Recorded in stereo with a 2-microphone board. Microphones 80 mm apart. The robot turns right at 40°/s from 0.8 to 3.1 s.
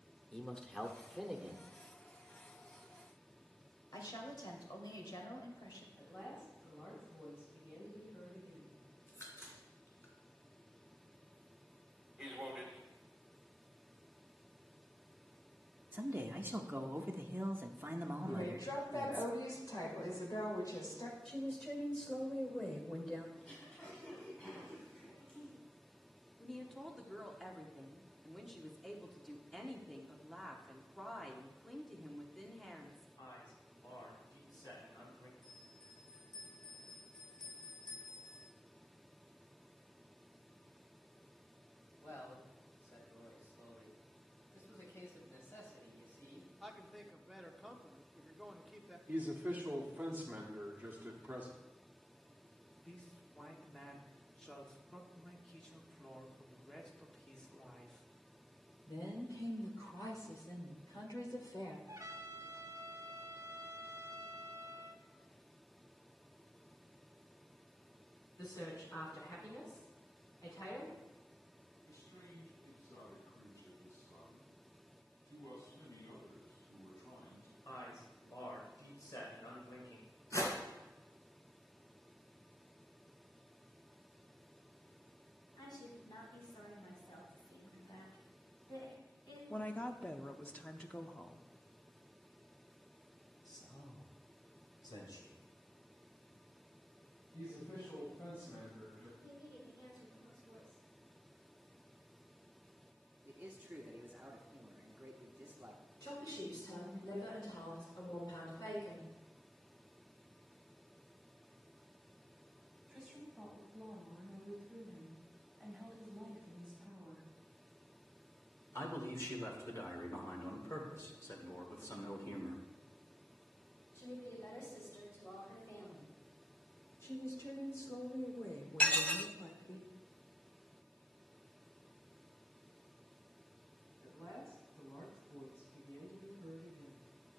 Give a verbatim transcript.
You must help Finnegan. I shall attempt only a general impression. At last, the large voice began to be heard again. He's wounded. Someday I shall go over the hills and find them all. You may drop that odious title, Isabel, which has stuck. She was turning slowly away when down. When he had told the girl everything, and when she was able to do anything but laugh and cry and cling to him with thin hands. Eyes large, deep set, and unblinking. Well, said Roy slowly, this was a case of necessity, you see. I can think of better company if you're going to keep that. He's official fence mender just at present. This white man shall scrub my kitchen floor for the rest of his life. Then came the crisis in the country's affair. The Search After Happiness, a tale. The strange exotic creature was found. He was many others who were trying. Eyes large, deep set, and unblinking. I should not be sorry myself to see him back. When I got better, it was time to go home. So, said she. He's official fence mender. It is true that he was out of humor and greatly disliked. Chop a sheep's tongue, liver and heart, and one pound of bacon. Tristram thought with Lionel overthrew him and held his life in his power. I believe she left the diary behind on purpose, said Gore with some ill humor. She would be a better sister to all her family. She was turning slowly away when they knew what we... At last, the large voice began to be heard again.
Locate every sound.
0.3 s a man speaking: 165° left, 1.2 m; by 1.7 s 160° right, 1.2 m
3.9 s a woman speaking: 65° left (ahead or behind), 1.8 m
6.0 s a woman speaking: 40° left (ahead or behind), 3 m
9.1 s a crack: 35° left (ahead or behind), 2.5 m
12.2 s a man speaking: 5° right (ahead or behind), 1.9 m
15.9 s a man speaking: 30° right (ahead or behind), 0.8 m
18.3 s a woman speaking: 60° left (ahead or behind), 2.5 m
21.2 s a woman speaking: 10° left (ahead or behind), 1.9 m
23.4 s throat clearing: 20° left (ahead or behind), 4.5 m
26.4 s a woman speaking: 5° left (ahead or behind), 1.2 m
33.2 s a man speaking: 70° left (ahead or behind), 4 m
35.4 s a bell: 30° left (ahead or behind), 2.5 m
42.0 s a man speaking: 35° left (ahead or behind), 2.5 m
46.6 s a man speaking: 5° right (ahead or behind), 0.9 m
49.1 s a man speaking: 25° right (ahead or behind), 1.4 m
52.8 s a man speaking: 10° left (ahead or behind), 1.2 m
58.9 s a woman speaking: 55° left (ahead or behind), 1.7 m
61.9 s a trumpet: 50° right (ahead or behind), 0.9 m
68.4 s a woman speaking: 70° left (ahead or behind), 5 m
71.8 s a man speaking: 45° left (ahead or behind), 4.5 m
77.7 s a man speaking: 55° left (ahead or behind), 1.9 m
80.3 s a whoosh: 45° left (ahead or behind), 2 m
85.6 s a woman speaking: 65° left (ahead or behind), 3 m
89.5 s a woman speaking: 20° left (ahead or behind), 0.6 m
93.5 s a man speaking: 70° left (ahead or behind), 2.5 m
97.3 s a man speaking: 40° left (ahead or behind), 3.5 m
99.2 s a woman speaking: 65° left (ahead or behind), 5 m
103.2 s a man speaking: 25° right (ahead or behind), 1.0 m
106.0 s a woman speaking: 65° left (ahead or behind), 5 m
112.9 s a woman speaking: 10° left (ahead or behind), 2.5 m
118.8 s a man speaking: 40° left (ahead or behind), 1.8 m
124.0 s a woman speaking: 40° left (ahead or behind), 3 m
127.0 s a woman speaking: 40° left (ahead or behind), 1.6 m
128.8 s dishes clattering: 20° left (ahead or behind), 0.5 m
134.0 s a woman speaking: 35° left (ahead or behind), 3.5 m